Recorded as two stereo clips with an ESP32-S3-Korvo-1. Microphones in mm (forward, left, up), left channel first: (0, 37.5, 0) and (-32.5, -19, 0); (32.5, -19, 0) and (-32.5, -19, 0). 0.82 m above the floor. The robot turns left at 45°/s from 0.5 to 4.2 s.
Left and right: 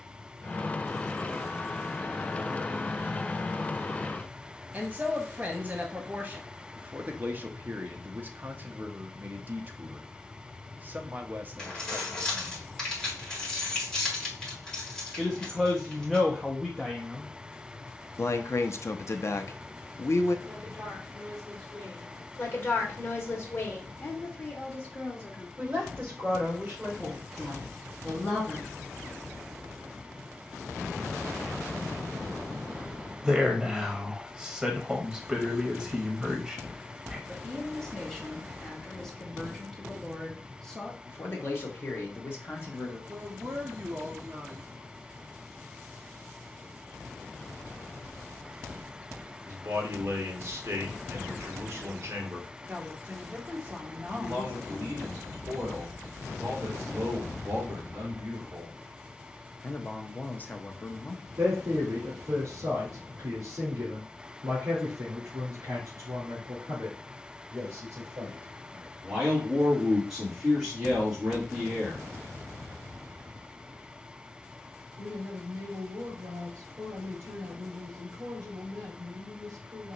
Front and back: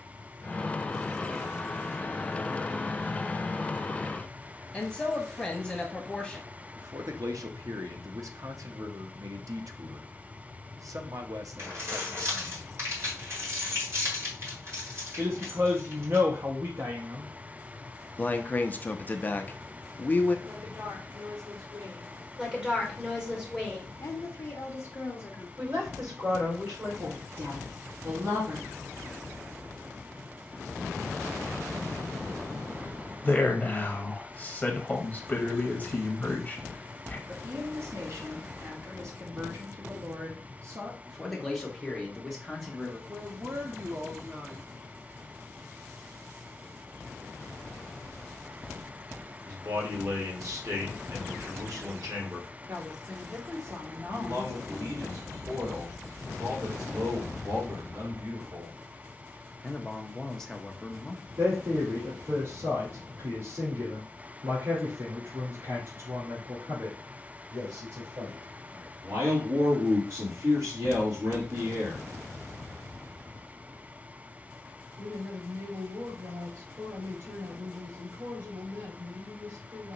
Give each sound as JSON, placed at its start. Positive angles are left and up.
{"t": 4.7, "sound": "a man speaking", "azimuth_deg": -65, "distance_m": 0.8}
{"t": 6.8, "sound": "a man speaking", "azimuth_deg": -175, "distance_m": 0.7}
{"t": 11.6, "sound": "keys jangling", "azimuth_deg": 140, "distance_m": 1.7}
{"t": 15.2, "sound": "a man speaking", "azimuth_deg": 150, "distance_m": 0.6}
{"t": 18.2, "sound": "a man speaking", "azimuth_deg": 50, "distance_m": 0.5}
{"t": 20.4, "sound": "a woman speaking", "azimuth_deg": 165, "distance_m": 2.0}
{"t": 22.4, "sound": "a woman speaking", "azimuth_deg": 100, "distance_m": 1.9}
{"t": 24.0, "sound": "a woman speaking", "azimuth_deg": 10, "distance_m": 0.7}
{"t": 25.6, "sound": "a woman speaking", "azimuth_deg": 180, "distance_m": 3.0}
{"t": 27.0, "sound": "a woman speaking", "azimuth_deg": 140, "distance_m": 1.2}
{"t": 33.2, "sound": "a man speaking", "azimuth_deg": -40, "distance_m": 0.8}
{"t": 37.3, "sound": "a woman speaking", "azimuth_deg": 140, "distance_m": 1.2}
{"t": 41.0, "sound": "a man speaking", "azimuth_deg": 85, "distance_m": 1.3}
{"t": 43.1, "sound": "a man speaking", "azimuth_deg": -155, "distance_m": 0.6}
{"t": 49.5, "sound": "a man speaking", "azimuth_deg": -165, "distance_m": 1.4}
{"t": 52.7, "sound": "a woman speaking", "azimuth_deg": -170, "distance_m": 1.2}
{"t": 54.1, "sound": "a man speaking", "azimuth_deg": -175, "distance_m": 2.5}
{"t": 59.6, "sound": "a man speaking", "azimuth_deg": 70, "distance_m": 0.6}
{"t": 61.4, "sound": "a man speaking", "azimuth_deg": -145, "distance_m": 2.5}
{"t": 67.5, "sound": "a man speaking", "azimuth_deg": -160, "distance_m": 2.5}
{"t": 69.0, "sound": "a man speaking", "azimuth_deg": 155, "distance_m": 2.0}
{"t": 75.0, "sound": "a woman speaking", "azimuth_deg": -145, "distance_m": 3.0}